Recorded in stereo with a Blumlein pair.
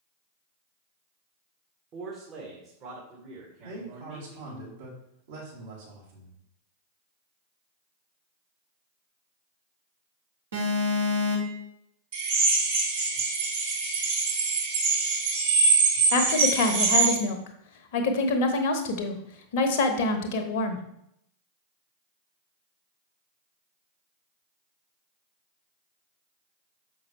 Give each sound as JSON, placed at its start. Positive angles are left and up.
{"t": 1.9, "sound": "a man speaking", "azimuth_deg": -30, "distance_m": 1.5}
{"t": 3.6, "sound": "a man speaking", "azimuth_deg": -60, "distance_m": 3.0}
{"t": 10.5, "sound": "an alarm", "azimuth_deg": -65, "distance_m": 2.5}
{"t": 12.1, "sound": "a drill", "azimuth_deg": -60, "distance_m": 4.0}
{"t": 16.1, "sound": "a woman speaking", "azimuth_deg": 50, "distance_m": 1.0}